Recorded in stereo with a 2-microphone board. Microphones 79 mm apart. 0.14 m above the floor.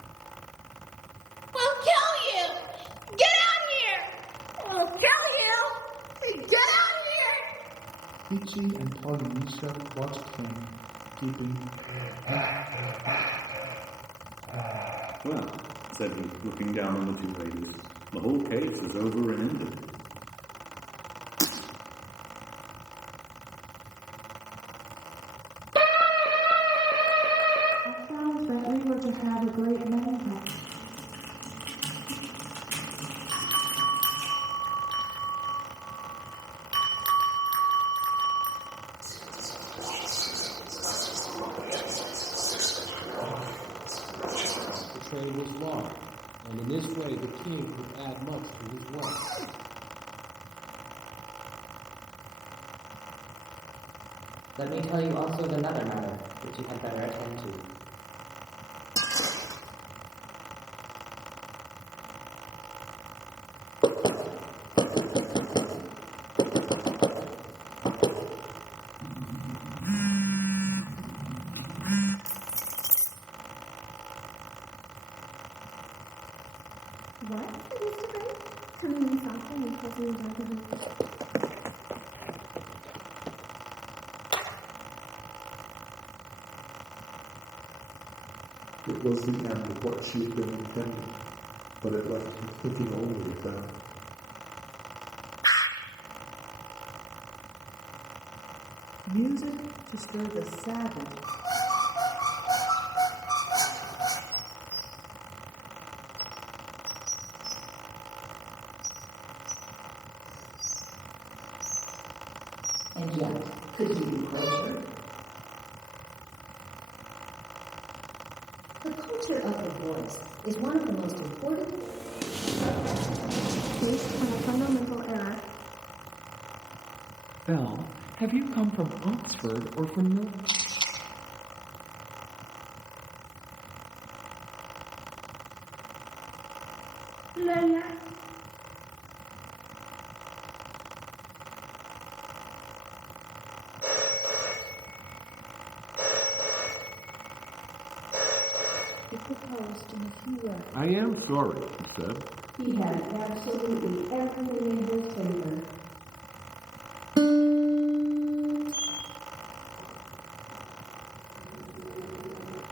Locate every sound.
1.6 s a shout: centre (ahead or behind), 5 m; by 7.5 s 55° left (ahead or behind), 2 m
8.3 s a man speaking: 65° right (ahead or behind), 3.5 m
11.8 s breathing: 50° right (ahead or behind), 3 m
15.2 s a man speaking: 30° left (ahead or behind), 4 m
21.4 s breaking glass: 40° left (ahead or behind), 3 m
25.8 s a scream: 65° right (ahead or behind), 6 m
27.9 s a woman speaking: 50° right (ahead or behind), 2.5 m
30.5 s typing on a keyboard: 20° right (ahead or behind), 5.5 m
33.3 s a doorbell: 70° right (ahead or behind), 6.5 m
39.0 s whispering: 35° right (ahead or behind), 9 m
44.9 s a man speaking: 65° right (ahead or behind), 4.5 m
49.0 s a cupboard door: 50° left (ahead or behind), 2.5 m
54.6 s a man speaking: 75° right (ahead or behind), 5.5 m
59.0 s dishes clattering: 40° left (ahead or behind), 3.5 m
63.8 s knocking: 70° left (ahead or behind), 2 m
69.0 s a phone buzzing: 25° left (ahead or behind), 1.1 m
72.3 s keys jangling: 40° left (ahead or behind), 1.1 m
77.2 s a woman speaking: 45° left (ahead or behind), 3 m
80.7 s footsteps: 70° right (ahead or behind), 0.6 m; by 83.4 s 10° right (ahead or behind), 1.7 m
84.3 s hammering: 70° left (ahead or behind), 3 m
88.9 s a man speaking: 45° right (ahead or behind), 5.5 m
95.4 s a bird: 50° left (ahead or behind), 2 m
99.1 s a woman speaking: 40° left (ahead or behind), 3.5 m
101.2 s a squeak: 55° left (ahead or behind), 1.9 m
104.3 s dishes clattering: 20° left (ahead or behind), 1.4 m
107.1 s dishes clattering: 50° right (ahead or behind), 5 m
113.0 s a woman speaking: 75° right (ahead or behind), 9.5 m
114.3 s a violin: 60° right (ahead or behind), 2.5 m
118.8 s a woman speaking: 55° right (ahead or behind), 7.5 m
121.8 s an explosion: centre (ahead or behind), 5 m
123.8 s a woman speaking: 45° left (ahead or behind), 1.8 m
127.5 s a woman speaking: 15° right (ahead or behind), 2 m
130.5 s a camera shutter: 75° left (ahead or behind), 3 m
137.4 s a child speaking: 15° left (ahead or behind), 1.9 m
143.8 s a phone ringing: 25° right (ahead or behind), 4.5 m
149.1 s a woman speaking: 65° left (ahead or behind), 3.5 m
150.7 s a man speaking: 20° right (ahead or behind), 1.2 m
152.6 s a woman speaking: 85° right, 10 m
157.2 s a guitar: 60° right (ahead or behind), 2.5 m
158.7 s a sliding door: 70° right (ahead or behind), 2.5 m